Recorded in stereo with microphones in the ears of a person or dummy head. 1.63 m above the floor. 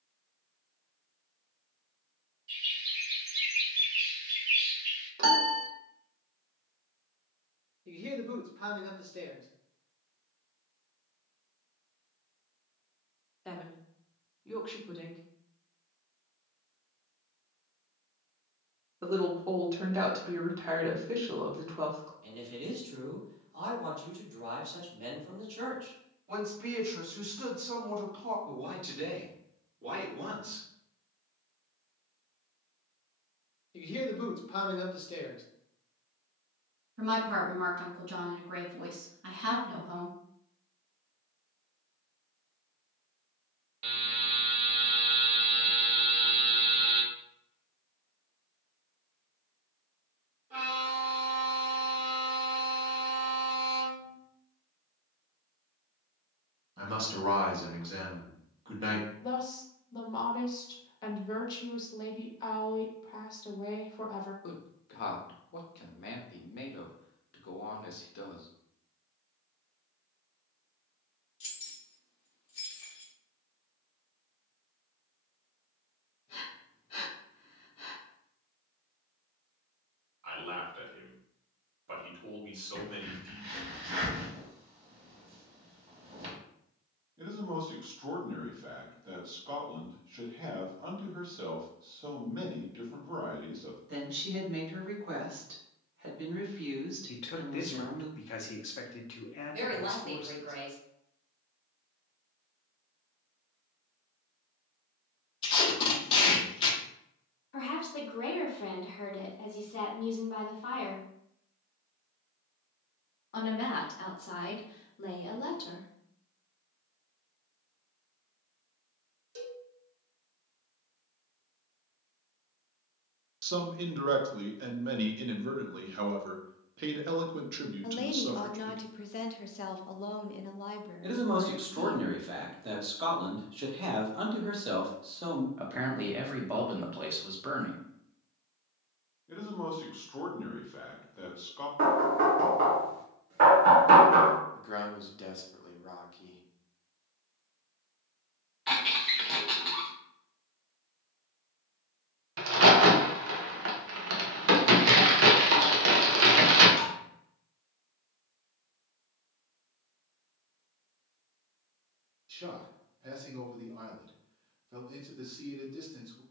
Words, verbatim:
You can hear the boots pounding up the stairs. Lemon. Yorkshire pudding. The little Pole turned out to be a retired official of the twelfth Club. And if it is true, I want you to drive such men from the church. Whence Beatrice, who stood somewhat apart. But why today? Why at once? You could hear the boots pounding up the stairs. For my part, remarked Uncle John in a grave voice, I have no home. I must arise and examine. Good night. Thus the modest and virtuous Lady Aoi passed away forever. Good God, what can a man be made of to go on as he does? I laughed at him, but he told me so many deep things. It is a most extraordinary fact that Scotland should have unto herself so many different varieties of. Then she had made her request, had been refused. He took this route because he expected to add Very to his likely, forces. Your Grace. Perhaps the greater friend heard it as he sat musing by the fire. On a mat outside lay a letter. Some indirectly and many inadvertently, however, paid eloquent tribute a to the suffrage. A lady ought not to present herself alone in a library. It is a most extraordinary fact that Scotland should have unto herself so. Apparently every bulb in the place was burning. It is a most extraordinary fact that Scotland. The ground was desperately rocky. Shot, passing over the island, fell into the sea at a distance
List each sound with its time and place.
2.5 s a bird: 25° right (ahead or behind), 1.6 m
5.2 s a piano: 70° right (ahead or behind), 0.7 m
7.8 s a man speaking: 55° right (ahead or behind), 1.0 m
13.4 s a woman speaking: 5° left (ahead or behind), 0.8 m
19.0 s a woman speaking: 20° right (ahead or behind), 0.8 m
22.2 s a man speaking: 50° right (ahead or behind), 1.5 m
26.3 s a woman speaking: 55° right (ahead or behind), 1.4 m
28.4 s a man speaking: 40° right (ahead or behind), 1.3 m
33.7 s a man speaking: 40° left (ahead or behind), 0.8 m
37.0 s a woman speaking: 80° right, 1.5 m
43.8 s a buzzer: 40° right (ahead or behind), 0.8 m
50.5 s a violin: 35° right (ahead or behind), 1.5 m
56.8 s a man speaking: 35° right (ahead or behind), 1.5 m
59.2 s a woman speaking: 30° left (ahead or behind), 0.8 m
64.4 s a man speaking: 65° left (ahead or behind), 0.8 m
71.4 s keys jangling: 45° left (ahead or behind), 1.0 m
76.3 s breathing: 45° left (ahead or behind), 0.9 m
80.2 s a man speaking: 80° right, 1.2 m
82.8 s a crack: 35° right (ahead or behind), 1.7 m
87.2 s a man speaking: 25° right (ahead or behind), 1.3 m
93.9 s a woman speaking: 65° right (ahead or behind), 1.4 m
97.1 s a man speaking: 40° left (ahead or behind), 0.5 m
99.5 s a woman speaking: 45° right (ahead or behind), 1.4 m
105.4 s tape being pulled: 35° left (ahead or behind), 0.7 m
107.5 s a woman speaking: 75° left (ahead or behind), 0.7 m
113.3 s a woman speaking: 55° left (ahead or behind), 0.9 m
119.3 s a cowbell: 75° right (ahead or behind), 0.9 m
123.4 s a man speaking: 60° right (ahead or behind), 0.5 m
127.8 s a woman speaking: 55° left (ahead or behind), 0.5 m
131.0 s a man speaking: 35° right (ahead or behind), 0.8 m
135.6 s a man speaking: 15° right (ahead or behind), 0.7 m
139.3 s a man speaking: 15° left (ahead or behind), 0.7 m
141.8 s knocking: 55° right (ahead or behind), 0.7 m
144.5 s a man speaking: 40° left (ahead or behind), 0.7 m
148.7 s a squeak: centre (ahead or behind), 0.7 m
152.4 s a crack: 80° right, 0.7 m
156.8 s tapping: 80° left, 0.9 m
162.3 s a man speaking: 30° right (ahead or behind), 0.8 m